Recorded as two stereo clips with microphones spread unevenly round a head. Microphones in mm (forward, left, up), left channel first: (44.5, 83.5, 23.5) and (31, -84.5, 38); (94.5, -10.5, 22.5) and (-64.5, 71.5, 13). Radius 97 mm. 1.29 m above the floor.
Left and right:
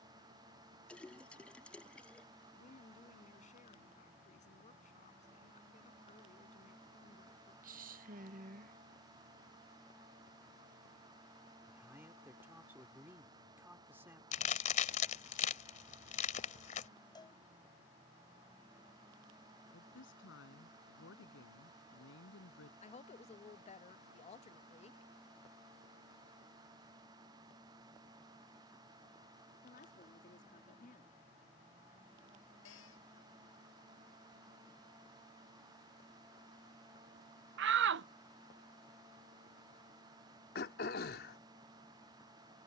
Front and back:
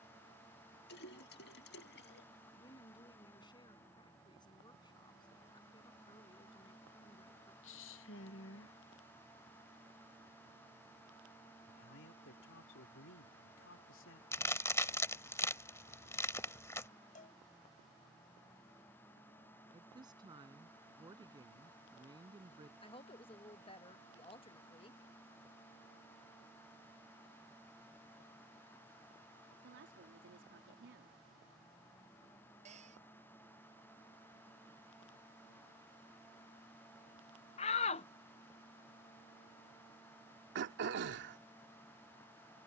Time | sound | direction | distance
0.9 | a splash | straight ahead | ?
2.5 | a woman speaking | 40° left | ?
7.6 | a woman speaking | 55° right | ?
11.7 | a man speaking | 20° right | ?
14.3 | a crack | 45° left | ?
17.1 | a cowbell | 20° left | ?
19.7 | a woman speaking | 85° left | ?
22.8 | a woman speaking | 35° left | ?
29.6 | a woman speaking | 135° left | ?
32.6 | a cupboard door | 100° left | ?
37.6 | a shout | 90° right | ?
40.5 | throat clearing | 130° left | ?